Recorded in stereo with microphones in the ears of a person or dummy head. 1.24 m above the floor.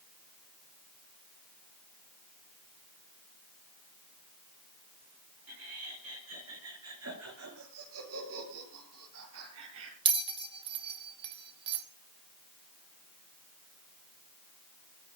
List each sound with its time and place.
5.5 s laughter: 85° right, 4 m; by 9.9 s 80° right, 9.5 m
10.1 s a bell: 35° right (ahead or behind), 0.7 m